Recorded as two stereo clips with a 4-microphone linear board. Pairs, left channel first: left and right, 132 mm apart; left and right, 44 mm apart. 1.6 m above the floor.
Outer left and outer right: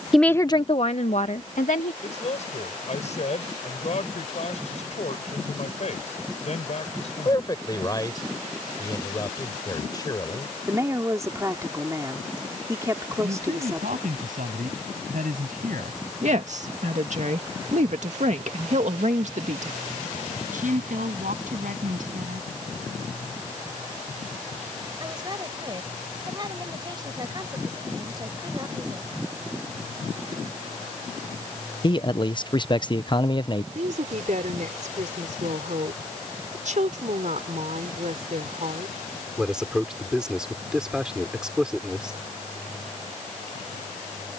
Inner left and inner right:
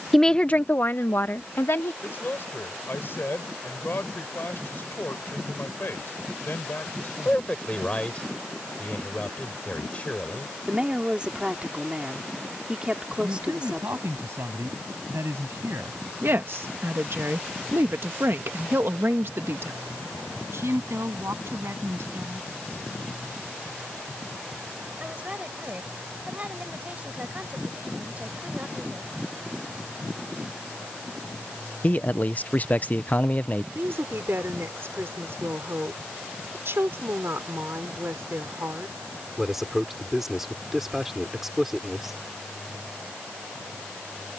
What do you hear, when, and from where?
0.1 s a woman speaking: centre (ahead or behind); by 1.9 s 70° left (ahead or behind)
2.0 s a man speaking: 60° left (ahead or behind)
7.2 s a man speaking: 30° left (ahead or behind)
10.7 s a woman speaking: 25° right (ahead or behind)
13.2 s a man speaking: 90° right
16.2 s a woman speaking: 60° right (ahead or behind)
20.5 s a woman speaking: 80° right
25.0 s a woman speaking: 30° right (ahead or behind)
31.8 s a man speaking: 35° left (ahead or behind)
33.8 s a woman speaking: 70° right (ahead or behind)
39.4 s a man speaking: 5° right (ahead or behind)